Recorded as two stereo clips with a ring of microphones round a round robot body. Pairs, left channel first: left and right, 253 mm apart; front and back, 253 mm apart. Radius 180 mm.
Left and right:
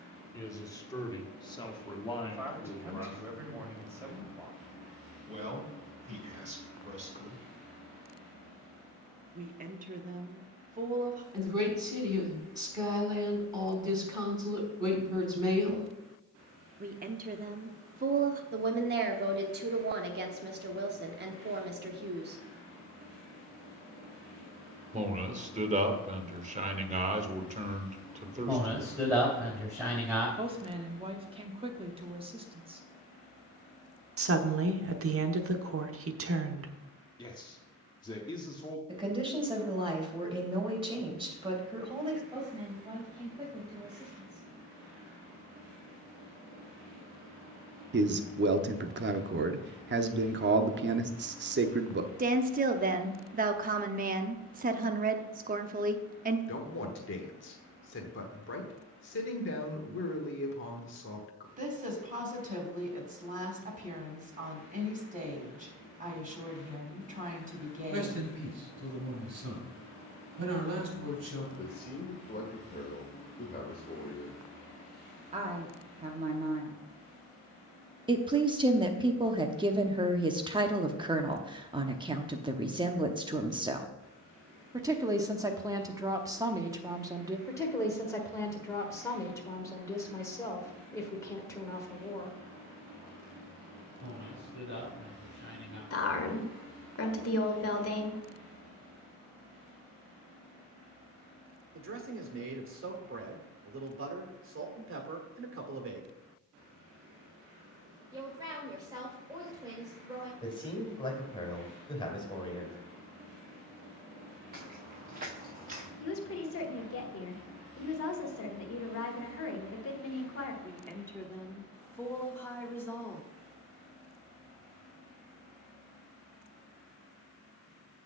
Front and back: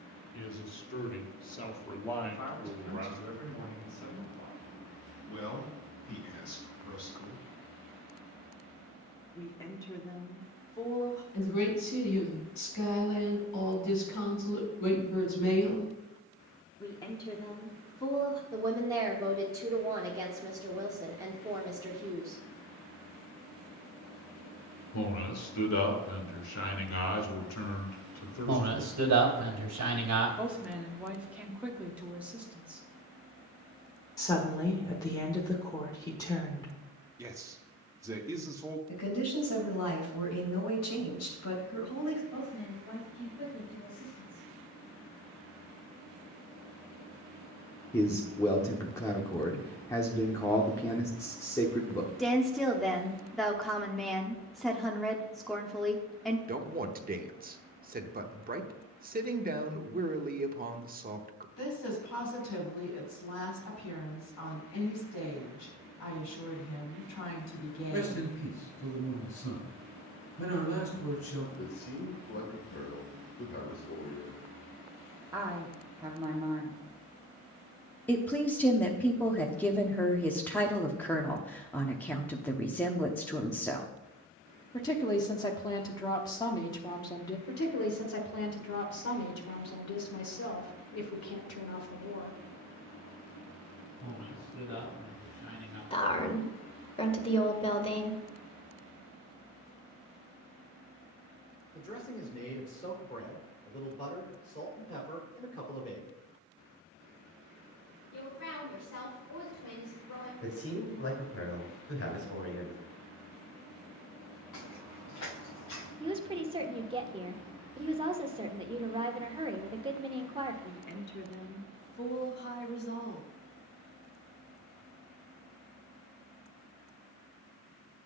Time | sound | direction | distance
0.3 | a man speaking | 15° left | 2.5 m
2.3 | a man speaking | 10° right | 3.5 m
5.3 | a man speaking | 30° right | 3 m
9.3 | a woman speaking | 70° right | 1.0 m
11.3 | a woman speaking | 15° right | 4.5 m
16.8 | a woman speaking | 65° right | 0.7 m
18.5 | a woman speaking | 105° right | 1.1 m
24.9 | a man speaking | 30° right | 1.4 m
28.5 | a man speaking | 175° right | 1.9 m
30.4 | a woman speaking | 105° right | 0.9 m
34.2 | a woman speaking | 75° right | 1.1 m
37.2 | a man speaking | 125° left | 0.9 m
38.9 | a woman speaking | 20° right | 3.5 m
42.3 | a woman speaking | 20° right | 2.5 m
47.9 | a man speaking | 75° right | 0.8 m
52.2 | a woman speaking | 90° right | 0.7 m
56.5 | a man speaking | 130° left | 1.1 m
61.6 | a woman speaking | 30° right | 4 m
67.9 | a man speaking | 50° right | 3.5 m
71.6 | a man speaking | 35° left | 1.7 m
75.3 | a woman speaking | 115° right | 0.8 m
78.1 | a woman speaking | 70° right | 0.8 m
84.7 | a woman speaking | 40° right | 0.9 m
87.5 | a woman speaking | 10° left | 1.6 m
94.0 | a man speaking | 50° right | 4 m
95.9 | a woman speaking | 70° left | 1.8 m
101.7 | a man speaking | 70° right | 2 m
108.1 | a woman speaking | 15° right | 2.0 m
110.4 | a man speaking | 20° left | 2.5 m
114.5 | footsteps | 35° right | 3.5 m
116.0 | a woman speaking | 115° left | 1.4 m
120.6 | a woman speaking | 10° left | 1.5 m